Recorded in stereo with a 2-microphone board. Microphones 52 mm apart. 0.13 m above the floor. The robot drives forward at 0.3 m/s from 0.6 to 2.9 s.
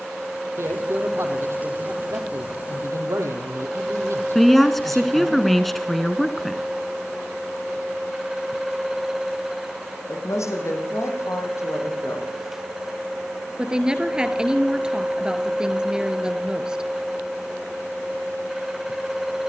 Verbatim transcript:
But he asks if you have arranged for your workmen. It must have been quite hard to let it go. But they never had any more talk about the things Mary loved most.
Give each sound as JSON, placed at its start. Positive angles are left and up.
{"t": 0.6, "sound": "a man speaking", "side_deg": -55, "distance_m": 4.5}
{"t": 4.3, "sound": "a woman speaking", "side_deg": 5, "distance_m": 1.3}
{"t": 10.1, "sound": "a woman speaking", "side_deg": 70, "distance_m": 7.0}
{"t": 13.6, "sound": "a woman speaking", "side_deg": -15, "distance_m": 2.5}